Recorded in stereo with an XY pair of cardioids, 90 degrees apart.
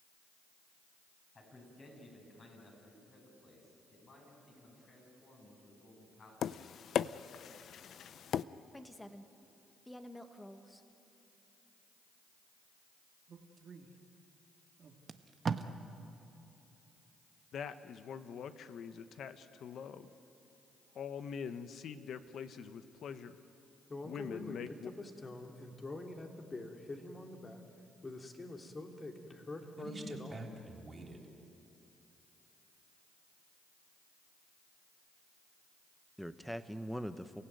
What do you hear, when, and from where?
1.4 s a man speaking: 40° left, 7.5 m; by 6.3 s 55° left, 9.5 m
6.4 s tapping: 65° left, 0.5 m
8.7 s a woman speaking: 10° left, 1.9 m
13.3 s a man speaking: 55° right, 2.5 m
15.1 s tape being pulled: 45° right, 1.1 m
17.5 s a man speaking: 65° left, 1.2 m
23.9 s a man speaking: 30° left, 3 m
29.8 s a man speaking: 30° right, 4 m
36.2 s a man speaking: straight ahead, 1.1 m